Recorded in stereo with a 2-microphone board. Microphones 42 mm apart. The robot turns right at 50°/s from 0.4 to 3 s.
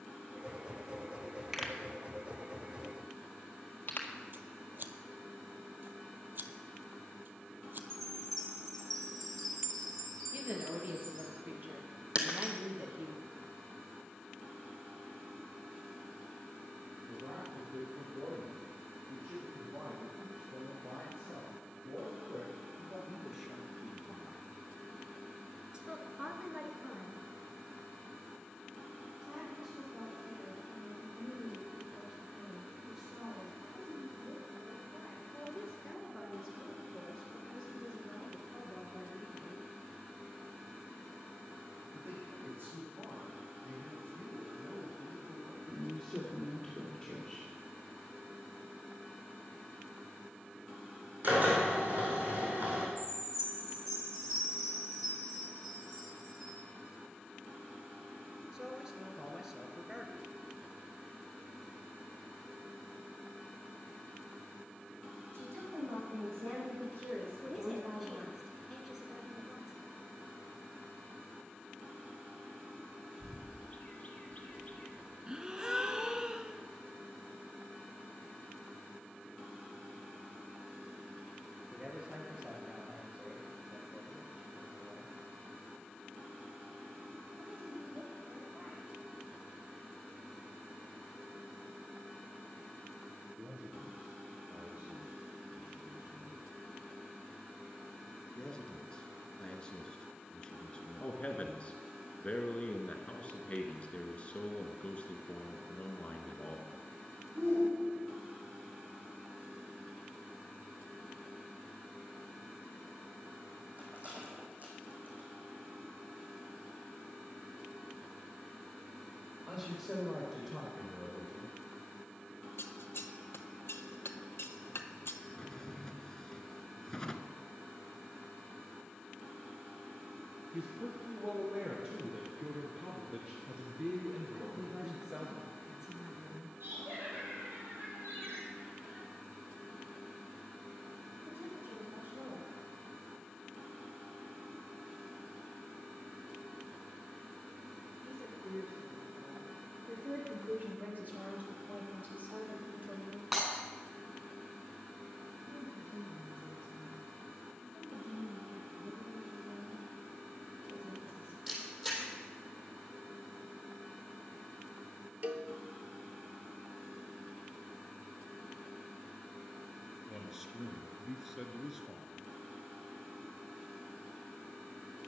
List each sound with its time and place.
1.5 s a pop: 15° right (ahead or behind), 1.7 m; by 4.1 s 50° left (ahead or behind), 1.7 m
4.3 s scissors: 55° right (ahead or behind), 0.7 m
7.9 s a chime: 5° left (ahead or behind), 1.7 m
10.3 s a woman speaking: 45° right (ahead or behind), 3 m
12.2 s breaking glass: 30° right (ahead or behind), 1.8 m
17.1 s a man speaking: 60° right (ahead or behind), 4 m
23.1 s a man speaking: 10° right (ahead or behind), 2 m
25.7 s a woman speaking: 25° right (ahead or behind), 1.9 m
29.2 s a woman speaking: 10° right (ahead or behind), 5 m
33.6 s a woman speaking: 75° right (ahead or behind), 5.5 m
35.3 s a woman speaking: 5° right (ahead or behind), 1.9 m
41.9 s a man speaking: 55° right (ahead or behind), 6.5 m
45.7 s a woman speaking: 5° right (ahead or behind), 3 m
51.2 s a drill: 50° right (ahead or behind), 4.5 m
53.0 s a chime: 15° right (ahead or behind), 5 m
58.5 s a man speaking: 15° right (ahead or behind), 1.7 m
65.3 s a woman speaking: 80° right, 6.5 m
67.4 s a woman speaking: 5° right (ahead or behind), 1.4 m
73.2 s a bird: 30° left (ahead or behind), 1.6 m
75.3 s a gasp: 20° right (ahead or behind), 0.7 m
81.7 s a man speaking: 25° right (ahead or behind), 3 m
87.4 s a woman speaking: 50° right (ahead or behind), 6 m
93.4 s a man speaking: 55° right (ahead or behind), 3 m
98.3 s a man speaking: 25° left (ahead or behind), 1.4 m
101.0 s a man speaking: 30° left (ahead or behind), 1.3 m
107.3 s a shout: 70° right (ahead or behind), 4 m
113.8 s a rattle: 40° right (ahead or behind), 3 m
119.5 s a man speaking: 10° right (ahead or behind), 4.5 m
122.6 s scissors: 75° left (ahead or behind), 0.7 m
125.2 s a drawer: 15° left (ahead or behind), 0.7 m
130.5 s a man speaking: 30° right (ahead or behind), 2 m
134.3 s a woman speaking: 15° right (ahead or behind), 1.5 m
136.6 s laughter: 65° right (ahead or behind), 3 m
138.0 s a ringtone: 75° right (ahead or behind), 3 m
141.2 s a woman speaking: 55° right (ahead or behind), 4.5 m
148.0 s a woman speaking: 35° right (ahead or behind), 4.5 m
149.9 s a woman speaking: 40° right (ahead or behind), 3.5 m
153.3 s breaking glass: 10° right (ahead or behind), 5.5 m
155.4 s a woman speaking: 60° right (ahead or behind), 4.5 m
161.5 s a camera shutter: 10° right (ahead or behind), 4.5 m
165.2 s a cowbell: 40° right (ahead or behind), 1.0 m
170.1 s a man speaking: 5° right (ahead or behind), 1.3 m